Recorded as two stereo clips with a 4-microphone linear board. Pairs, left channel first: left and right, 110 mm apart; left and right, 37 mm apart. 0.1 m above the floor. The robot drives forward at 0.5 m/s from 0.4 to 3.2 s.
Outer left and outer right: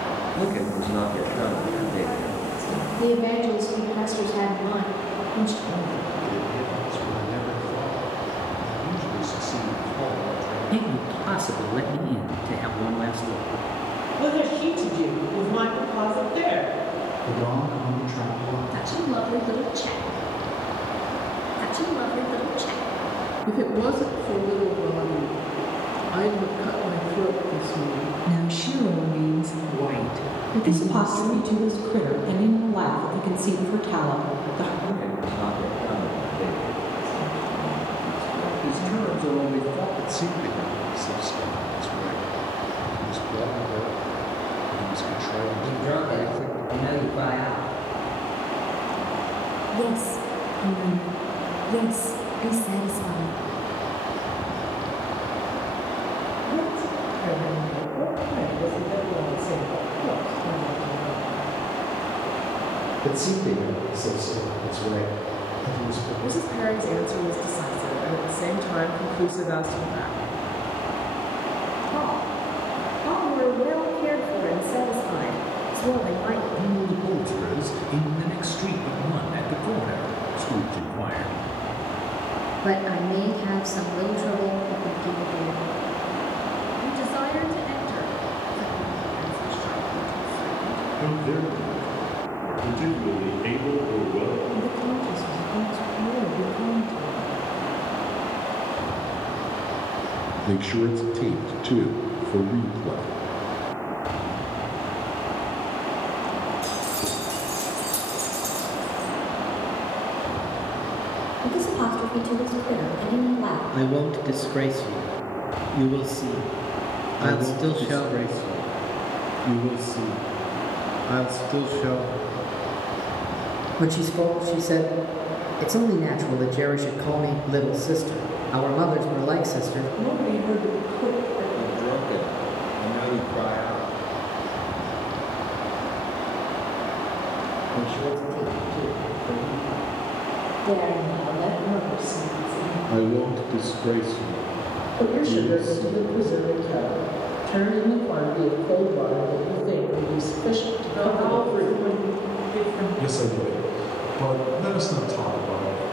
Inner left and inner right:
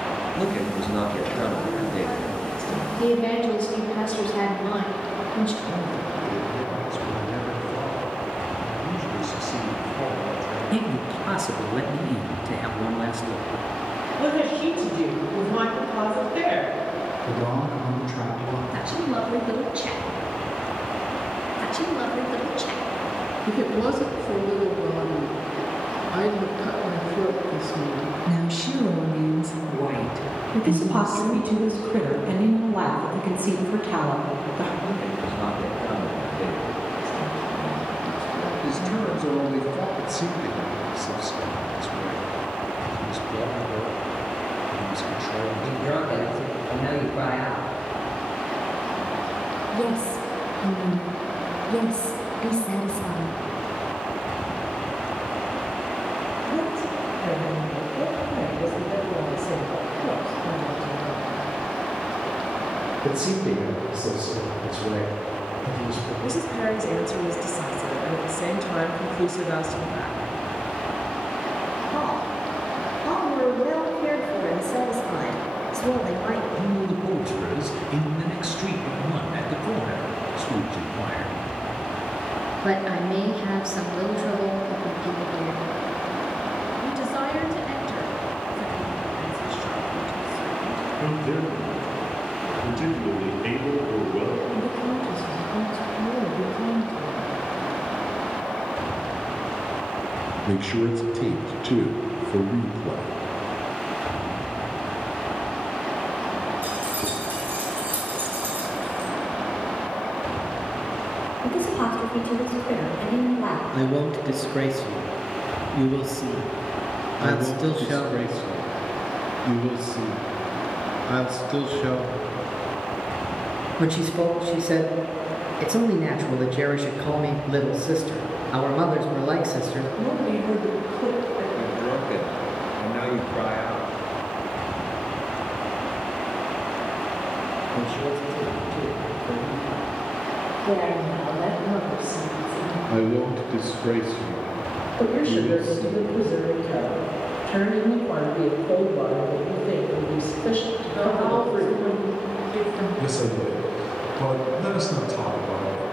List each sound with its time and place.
0.4 s a man speaking: 20° left (ahead or behind), 1.8 m
3.0 s a woman speaking: 30° left (ahead or behind), 3 m; by 5.5 s 25° left (ahead or behind), 3.5 m
5.6 s a man speaking: centre (ahead or behind), 3 m
10.7 s a man speaking: 10° right (ahead or behind), 1.2 m
14.2 s a woman speaking: 55° right (ahead or behind), 3 m
17.3 s a man speaking: 15° left (ahead or behind), 3.5 m
18.7 s a woman speaking: 35° right (ahead or behind), 1.4 m
21.6 s a woman speaking: 20° left (ahead or behind), 1.6 m
23.5 s a woman speaking: 15° right (ahead or behind), 1.4 m
28.3 s a woman speaking: 5° right (ahead or behind), 1.8 m
30.5 s a woman speaking: 55° right (ahead or behind), 2 m
34.8 s a man speaking: 5° left (ahead or behind), 3 m
38.6 s a man speaking: 20° left (ahead or behind), 1.6 m
40.0 s a man speaking: 5° right (ahead or behind), 1.2 m
45.6 s a man speaking: 50° left (ahead or behind), 2.5 m
49.7 s a woman speaking: 25° left (ahead or behind), 1.5 m
56.5 s a woman speaking: 15° left (ahead or behind), 2 m
63.0 s a man speaking: 25° right (ahead or behind), 3.5 m
66.2 s a woman speaking: 15° left (ahead or behind), 1.1 m
71.9 s a woman speaking: 15° left (ahead or behind), 2 m
76.6 s a man speaking: 20° right (ahead or behind), 1.6 m
82.6 s a woman speaking: 25° right (ahead or behind), 1.4 m
86.8 s a woman speaking: 20° right (ahead or behind), 1.6 m
91.0 s a man speaking: 20° right (ahead or behind), 2.5 m
94.5 s a woman speaking: 30° left (ahead or behind), 1.8 m
100.5 s a man speaking: 5° right (ahead or behind), 1.1 m
106.6 s keys jangling: 75° right (ahead or behind), 3 m
111.4 s a woman speaking: 50° left (ahead or behind), 2.5 m
113.7 s a man speaking: 5° left (ahead or behind), 1.1 m
117.2 s a man speaking: 25° right (ahead or behind), 1.1 m
123.8 s a man speaking: 30° right (ahead or behind), 1.2 m
130.0 s a woman speaking: 35° right (ahead or behind), 3.5 m
131.6 s a man speaking: 35° left (ahead or behind), 1.6 m
137.7 s a man speaking: 10° right (ahead or behind), 3 m
140.7 s a woman speaking: 50° right (ahead or behind), 3.5 m
142.9 s a man speaking: 40° right (ahead or behind), 1.9 m
145.0 s a woman speaking: 40° left (ahead or behind), 4.5 m
150.9 s a woman speaking: 15° right (ahead or behind), 1.8 m
153.0 s a man speaking: 5° right (ahead or behind), 4 m